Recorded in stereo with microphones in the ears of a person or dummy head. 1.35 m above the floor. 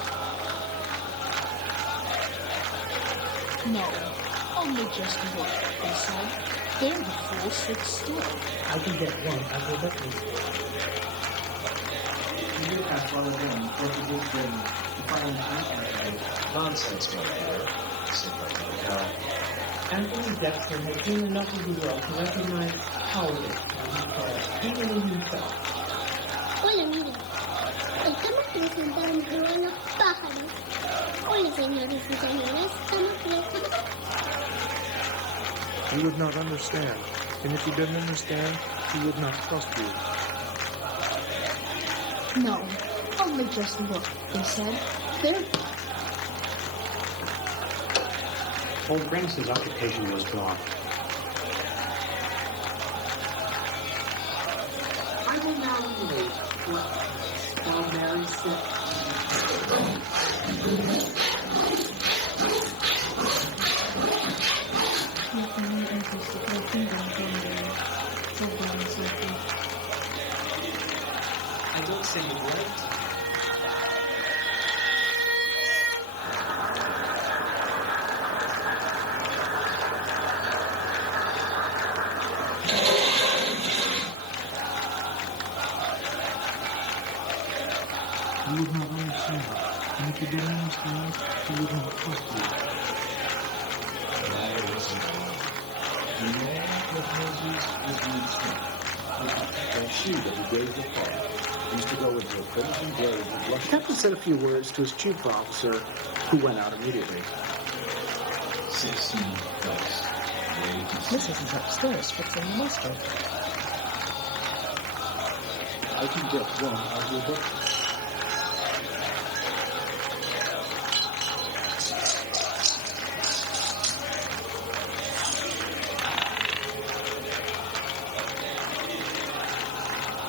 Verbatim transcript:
No, only just one, they said. They're the full six still. I can get one. I will let you. You have followed in for the wisdom to find out. Nonsense, my dear, said Doctor Carroll. Anthony Dexter had seen enough of the world to recognize cowardice on his part, even in himself. Hola, mire. Estamos presentando a los pájaros. Hola, señores y señores. Estamos presentando. You would not understand, and if you didn't understand, he would not trust you. No, only just look, they said. They're... Old Branson's occupation was gone. I will now relate what while Mary said. I don't say it right. You would not understand, and if you didn't understand, you would not trust you. I listen to you. The man proposes with the intent, and she that he gave the fire is to go into a crimson grave of Russia. The captain said a few words to his chief officer, who went out immediately. Sixteen ducks. This isn't upstairs, fixing the mustard. I can get one out of your book.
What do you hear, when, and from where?
3.6 s a woman speaking: 25° left (ahead or behind), 1.8 m
8.7 s a man speaking: 15° right (ahead or behind), 4.5 m
12.5 s a man speaking: 45° right (ahead or behind), 9 m
16.5 s a man speaking: 20° left (ahead or behind), 5.5 m
19.9 s a woman speaking: 10° right (ahead or behind), 6.5 m
26.6 s a child speaking: 65° right (ahead or behind), 1.5 m
33.5 s a giggle: 55° left (ahead or behind), 3 m
35.9 s a man speaking: 55° right (ahead or behind), 0.9 m
42.4 s a woman speaking: 25° right (ahead or behind), 1.4 m
45.5 s a rattle: 65° left (ahead or behind), 1.4 m
48.9 s a man speaking: 50° left (ahead or behind), 3 m
55.3 s a woman speaking: 60° right (ahead or behind), 4 m
58.9 s a zipper: 60° right (ahead or behind), 8 m
65.3 s a woman speaking: 80° left, 1.9 m
71.7 s a man speaking: 75° left (ahead or behind), 4.5 m
73.1 s a squeak: 70° right (ahead or behind), 3.5 m
76.1 s boiling: 35° right (ahead or behind), 8 m
82.6 s a sliding door: 35° right (ahead or behind), 5 m
88.5 s a man speaking: 35° left (ahead or behind), 9.5 m
94.2 s a man speaking: 65° right (ahead or behind), 8.5 m
96.2 s a man speaking: 75° right (ahead or behind), 8 m
99.7 s a man speaking: 60° left (ahead or behind), 1.9 m
103.6 s a man speaking: 65° right (ahead or behind), 1.0 m
108.7 s a man speaking: 35° right (ahead or behind), 7 m
111.1 s a woman speaking: 40° left (ahead or behind), 0.8 m
116.0 s a man speaking: 30° left (ahead or behind), 1.8 m
117.6 s a clink: 45° right (ahead or behind), 9.5 m
121.8 s a dropped coin: 45° right (ahead or behind), 7 m
126.0 s a dropped coin: 5° right (ahead or behind), 1.6 m